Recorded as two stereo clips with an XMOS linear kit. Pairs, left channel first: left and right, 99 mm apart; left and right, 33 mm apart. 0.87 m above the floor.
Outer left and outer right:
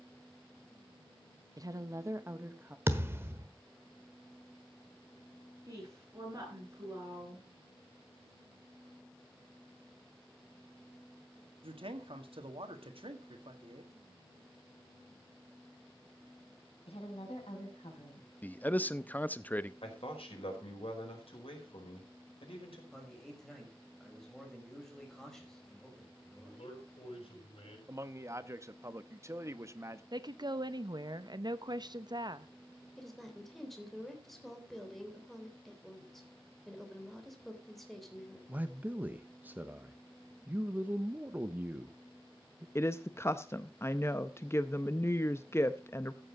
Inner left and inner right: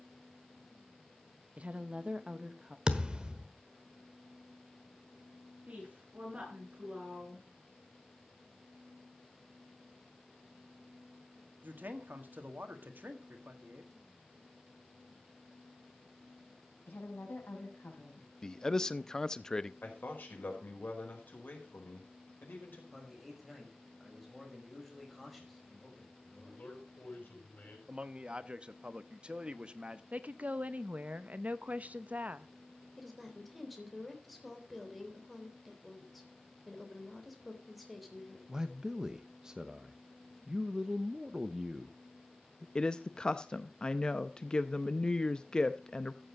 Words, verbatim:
It had a leather outer cover. Beef or mutton pulao. Zutang comes to the water to drink, three twenty-eight. It had a leather outer cover. The Edison concentrating. I thought she loved me well enough to wait for me. And even took on the eighth night, I was more than usually cautious and open. Among the objects of public utility was magic. They could go anywhere and no questions asked. It is my intention to erect a small building upon F ones and open a modest book and stationery. Why, Billy, said I, you little mortal you. It is the custom, I know, to give them a New Year's gift and a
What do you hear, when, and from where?
1.6 s a woman speaking: 40° right (ahead or behind), 0.9 m; by 2.8 s 20° right (ahead or behind), 1.1 m
2.9 s a thud: 25° right (ahead or behind), 1.1 m
5.7 s a woman speaking: 35° right (ahead or behind), 9.5 m
11.6 s a man speaking: 65° right (ahead or behind), 1.9 m
16.9 s a woman speaking: 80° left, 5 m
18.4 s a man speaking: 15° left (ahead or behind), 0.7 m
19.8 s a man speaking: 70° left (ahead or behind), 4.5 m
22.9 s a man speaking: 5° left (ahead or behind), 5.5 m
26.4 s a man speaking: 70° left (ahead or behind), 7 m
27.9 s a man speaking: 30° right (ahead or behind), 0.9 m
30.1 s a woman speaking: 45° right (ahead or behind), 0.8 m
33.0 s a woman speaking: centre (ahead or behind), 3.5 m
38.5 s a man speaking: 20° right (ahead or behind), 0.9 m
42.8 s a woman speaking: 25° left (ahead or behind), 0.6 m